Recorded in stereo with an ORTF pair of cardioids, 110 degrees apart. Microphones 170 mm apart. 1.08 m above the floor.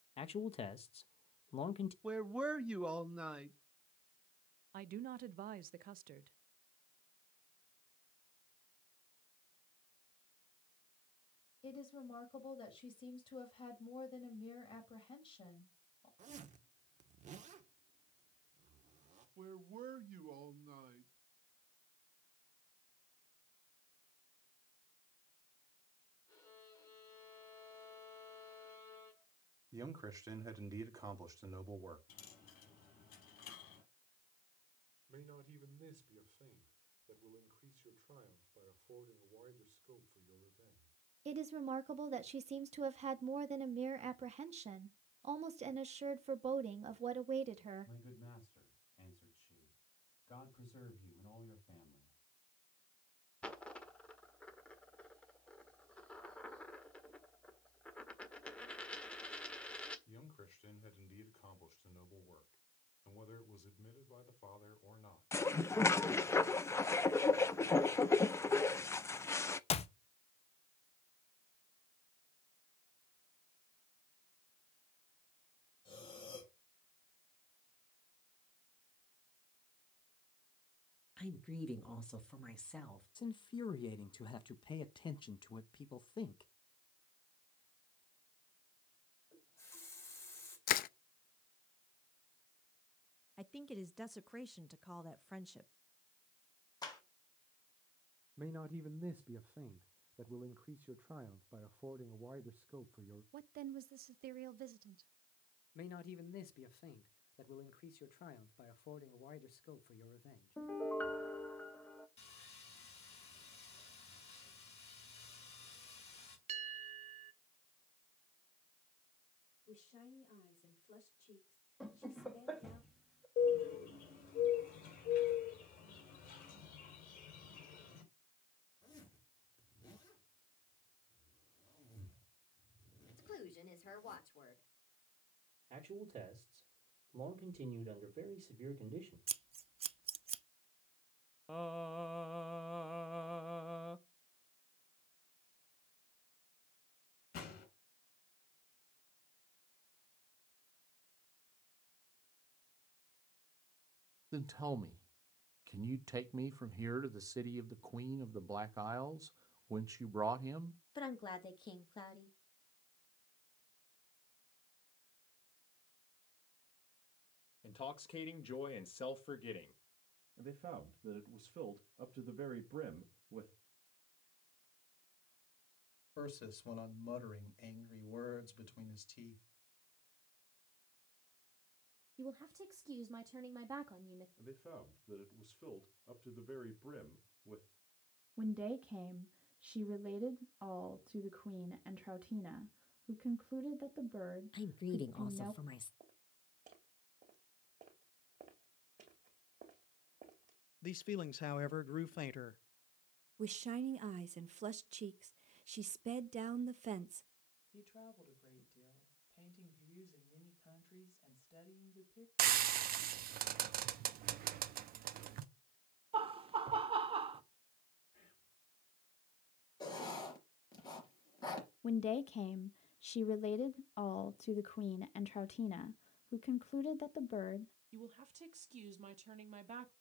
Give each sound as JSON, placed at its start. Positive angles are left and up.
{"t": 0.2, "sound": "a man speaking", "azimuth_deg": 35, "distance_m": 1.0}
{"t": 2.0, "sound": "a man speaking", "azimuth_deg": -5, "distance_m": 1.0}
{"t": 4.7, "sound": "a woman speaking", "azimuth_deg": -60, "distance_m": 0.7}
{"t": 11.6, "sound": "a woman speaking", "azimuth_deg": 30, "distance_m": 5.0}
{"t": 16.2, "sound": "a zipper", "azimuth_deg": -45, "distance_m": 1.4}
{"t": 19.4, "sound": "a man speaking", "azimuth_deg": -60, "distance_m": 1.5}
{"t": 26.3, "sound": "a violin", "azimuth_deg": 20, "distance_m": 5.0}
{"t": 29.7, "sound": "a man speaking", "azimuth_deg": -20, "distance_m": 2.5}
{"t": 32.1, "sound": "a dropped coin", "azimuth_deg": 65, "distance_m": 4.0}
{"t": 35.1, "sound": "a man speaking", "azimuth_deg": -50, "distance_m": 3.0}
{"t": 41.2, "sound": "a woman speaking", "azimuth_deg": -40, "distance_m": 1.5}
{"t": 47.9, "sound": "a man speaking", "azimuth_deg": 30, "distance_m": 5.0}
{"t": 53.4, "sound": "a dropped coin", "azimuth_deg": 5, "distance_m": 1.6}
{"t": 60.1, "sound": "a man speaking", "azimuth_deg": 40, "distance_m": 3.0}
{"t": 65.3, "sound": "dishes clattering", "azimuth_deg": 15, "distance_m": 0.6}
{"t": 69.7, "sound": "a clap", "azimuth_deg": 35, "distance_m": 0.8}
{"t": 75.8, "sound": "breathing", "azimuth_deg": 30, "distance_m": 5.0}
{"t": 81.2, "sound": "a woman speaking", "azimuth_deg": 5, "distance_m": 2.0}
{"t": 83.2, "sound": "a man speaking", "azimuth_deg": 30, "distance_m": 0.8}
{"t": 89.3, "sound": "a running tap", "azimuth_deg": 15, "distance_m": 4.5}
{"t": 90.7, "sound": "crushing", "azimuth_deg": 60, "distance_m": 0.6}
{"t": 93.4, "sound": "a woman speaking", "azimuth_deg": 0, "distance_m": 0.6}
{"t": 96.8, "sound": "a clap", "azimuth_deg": 25, "distance_m": 4.0}
{"t": 98.4, "sound": "a man speaking", "azimuth_deg": -10, "distance_m": 0.9}
{"t": 103.3, "sound": "a woman speaking", "azimuth_deg": -65, "distance_m": 0.7}
{"t": 105.8, "sound": "a man speaking", "azimuth_deg": 65, "distance_m": 1.3}
{"t": 110.6, "sound": "a piano", "azimuth_deg": 10, "distance_m": 1.1}
{"t": 112.2, "sound": "sawing", "azimuth_deg": 40, "distance_m": 6.0}
{"t": 116.5, "sound": "a bell", "azimuth_deg": -45, "distance_m": 0.8}
{"t": 119.7, "sound": "a woman speaking", "azimuth_deg": 45, "distance_m": 5.0}
{"t": 121.8, "sound": "laughter", "azimuth_deg": 0, "distance_m": 1.7}
{"t": 123.4, "sound": "a bird", "azimuth_deg": 55, "distance_m": 3.5}
{"t": 128.8, "sound": "a zipper", "azimuth_deg": 25, "distance_m": 5.0}
{"t": 133.2, "sound": "a woman speaking", "azimuth_deg": 55, "distance_m": 2.5}
{"t": 135.7, "sound": "a man speaking", "azimuth_deg": -45, "distance_m": 3.0}
{"t": 139.3, "sound": "scissors", "azimuth_deg": -35, "distance_m": 0.5}
{"t": 141.5, "sound": "singing", "azimuth_deg": 0, "distance_m": 1.0}
{"t": 147.3, "sound": "a gunshot", "azimuth_deg": 60, "distance_m": 4.0}
{"t": 154.3, "sound": "a man speaking", "azimuth_deg": -20, "distance_m": 1.2}
{"t": 160.9, "sound": "a woman speaking", "azimuth_deg": 25, "distance_m": 2.5}
{"t": 167.6, "sound": "a man speaking", "azimuth_deg": 35, "distance_m": 1.6}
{"t": 170.4, "sound": "a man speaking", "azimuth_deg": -55, "distance_m": 1.7}
{"t": 176.2, "sound": "a man speaking", "azimuth_deg": 65, "distance_m": 2.0}
{"t": 182.2, "sound": "a woman speaking", "azimuth_deg": -20, "distance_m": 1.4}
{"t": 184.4, "sound": "a man speaking", "azimuth_deg": 0, "distance_m": 2.5}
{"t": 188.4, "sound": "a woman speaking", "azimuth_deg": -10, "distance_m": 1.6}
{"t": 194.5, "sound": "a woman speaking", "azimuth_deg": 30, "distance_m": 0.8}
{"t": 196.0, "sound": "footsteps", "azimuth_deg": -50, "distance_m": 3.5}
{"t": 200.8, "sound": "a man speaking", "azimuth_deg": 55, "distance_m": 0.6}
{"t": 203.4, "sound": "a woman speaking", "azimuth_deg": -45, "distance_m": 0.9}
{"t": 207.7, "sound": "a woman speaking", "azimuth_deg": 35, "distance_m": 5.5}
{"t": 212.4, "sound": "frying", "azimuth_deg": -65, "distance_m": 0.8}
{"t": 216.1, "sound": "laughter", "azimuth_deg": -35, "distance_m": 1.3}
{"t": 218.1, "sound": "whispering", "azimuth_deg": 40, "distance_m": 4.0}
{"t": 219.8, "sound": "writing", "azimuth_deg": 25, "distance_m": 4.0}
{"t": 221.8, "sound": "a woman speaking", "azimuth_deg": 40, "distance_m": 0.9}
{"t": 227.9, "sound": "a woman speaking", "azimuth_deg": -45, "distance_m": 1.9}